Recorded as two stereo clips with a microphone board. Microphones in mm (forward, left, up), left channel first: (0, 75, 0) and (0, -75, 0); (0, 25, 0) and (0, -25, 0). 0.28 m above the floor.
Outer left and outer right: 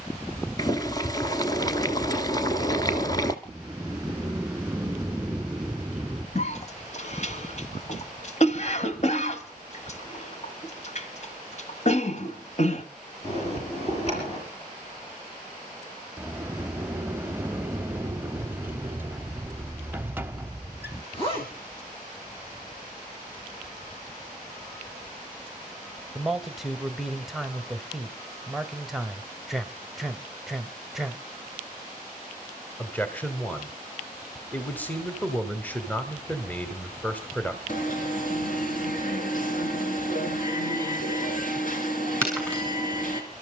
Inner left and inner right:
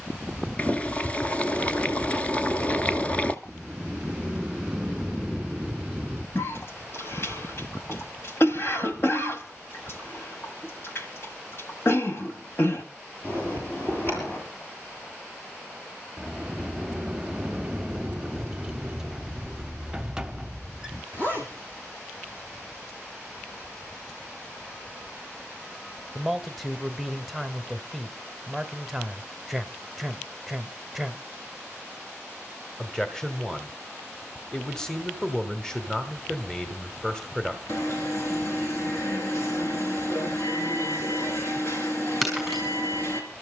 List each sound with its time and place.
0.6 s boiling: 25° left (ahead or behind), 0.9 m
3.5 s a sliding door: 10° right (ahead or behind), 1.9 m
6.3 s a cough: 50° left (ahead or behind), 1.6 m
13.2 s a bell: 45° left (ahead or behind), 7 m
16.2 s a sliding door: 15° right (ahead or behind), 0.5 m
21.1 s a zipper: 40° left (ahead or behind), 6 m
26.1 s a man speaking: centre (ahead or behind), 1.2 m
32.8 s a man speaking: 10° left (ahead or behind), 1.6 m
37.7 s an alarm: 60° left (ahead or behind), 3.5 m
42.2 s breaking glass: 10° left (ahead or behind), 5.5 m